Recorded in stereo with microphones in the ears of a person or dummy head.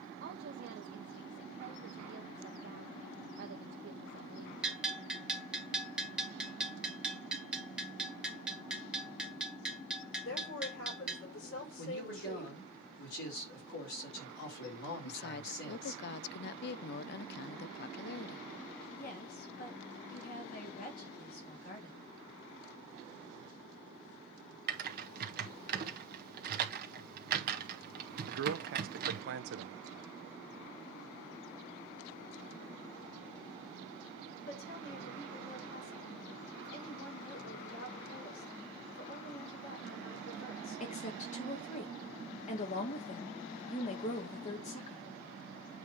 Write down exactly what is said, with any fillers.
All Josiana's instincts impelled her to feel herself down, rather than to feel herself lean. Therefore it happens that the self-same When you were young, which is, of course, such an awfully long time since. Local gods could not be ignored on account of their popularity. Yes, but we have a wretchedly small garden. The girl cast a quick glance at him. But tell me if you were more possible. Any one note would be out the list, for only after that number of birds. Except two or three. And along with them, you may grow the third secret.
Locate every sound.
0.2 s a woman speaking: 55° right (ahead or behind), 1.0 m
4.6 s a bell: 5° right (ahead or behind), 1.5 m
10.2 s a woman speaking: 65° left (ahead or behind), 4.5 m
11.8 s a man speaking: 60° left (ahead or behind), 4.5 m
15.0 s a woman speaking: 60° left (ahead or behind), 0.5 m
19.0 s a woman speaking: 50° left (ahead or behind), 3 m
24.7 s typing on a keyboard: 55° right (ahead or behind), 1.4 m
28.3 s a man speaking: 55° right (ahead or behind), 0.9 m
34.5 s a woman speaking: 70° left (ahead or behind), 4.5 m
40.8 s a woman speaking: 40° left (ahead or behind), 1.8 m